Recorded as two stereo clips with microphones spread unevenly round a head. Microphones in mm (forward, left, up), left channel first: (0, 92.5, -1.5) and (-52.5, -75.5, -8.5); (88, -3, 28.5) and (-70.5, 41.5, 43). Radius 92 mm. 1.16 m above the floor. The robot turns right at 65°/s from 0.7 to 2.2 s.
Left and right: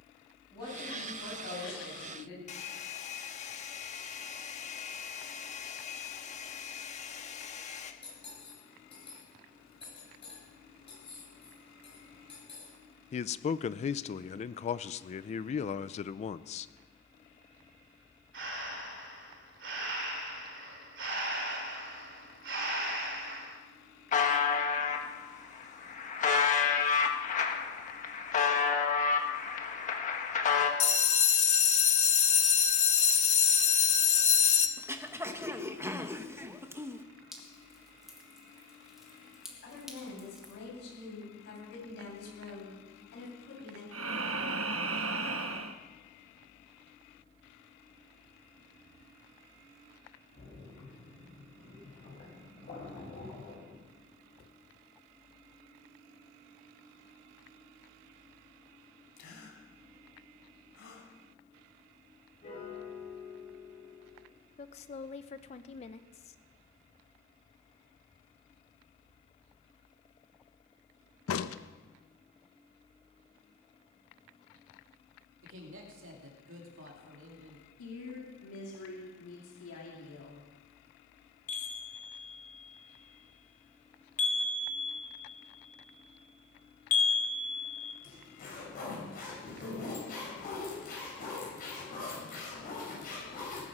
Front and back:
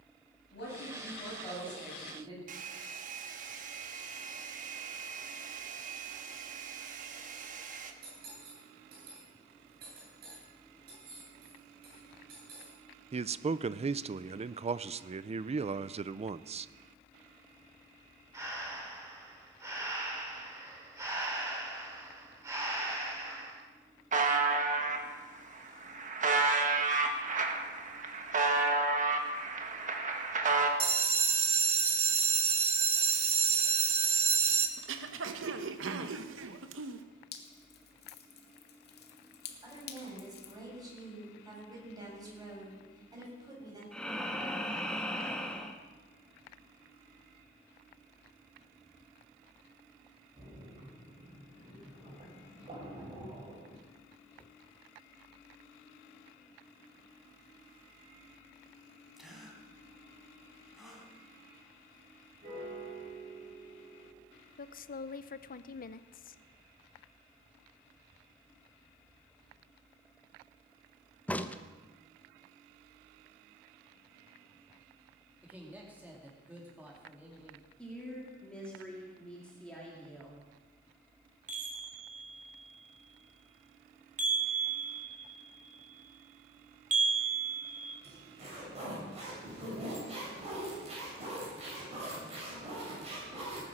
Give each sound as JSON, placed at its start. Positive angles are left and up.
{"t": 0.5, "sound": "a woman speaking", "azimuth_deg": 5, "distance_m": 8.0}
{"t": 2.5, "sound": "a hair dryer", "azimuth_deg": 125, "distance_m": 1.3}
{"t": 8.0, "sound": "cutlery clinking", "azimuth_deg": 130, "distance_m": 9.5}
{"t": 13.1, "sound": "a man speaking", "azimuth_deg": 115, "distance_m": 0.5}
{"t": 18.3, "sound": "breathing", "azimuth_deg": -125, "distance_m": 2.5}
{"t": 24.1, "sound": "a buzzer", "azimuth_deg": 120, "distance_m": 1.7}
{"t": 30.8, "sound": "a bell", "azimuth_deg": 115, "distance_m": 1.3}
{"t": 34.8, "sound": "throat clearing", "azimuth_deg": 175, "distance_m": 1.0}
{"t": 37.3, "sound": "dripping", "azimuth_deg": -20, "distance_m": 1.5}
{"t": 39.6, "sound": "a woman speaking", "azimuth_deg": 95, "distance_m": 8.0}
{"t": 43.9, "sound": "breathing", "azimuth_deg": -105, "distance_m": 1.0}
{"t": 50.4, "sound": "a splash", "azimuth_deg": 110, "distance_m": 7.0}
{"t": 54.4, "sound": "a cupboard door", "azimuth_deg": 70, "distance_m": 1.4}
{"t": 59.2, "sound": "a gasp", "azimuth_deg": 75, "distance_m": 2.5}
{"t": 62.4, "sound": "a piano", "azimuth_deg": 120, "distance_m": 10.0}
{"t": 64.6, "sound": "a woman speaking", "azimuth_deg": 15, "distance_m": 0.6}
{"t": 71.3, "sound": "a crack", "azimuth_deg": 65, "distance_m": 0.7}
{"t": 75.4, "sound": "a man speaking", "azimuth_deg": -115, "distance_m": 2.5}
{"t": 77.8, "sound": "a woman speaking", "azimuth_deg": 70, "distance_m": 2.5}
{"t": 81.5, "sound": "a chime", "azimuth_deg": 115, "distance_m": 3.0}
{"t": 88.0, "sound": "a zipper", "azimuth_deg": 110, "distance_m": 7.5}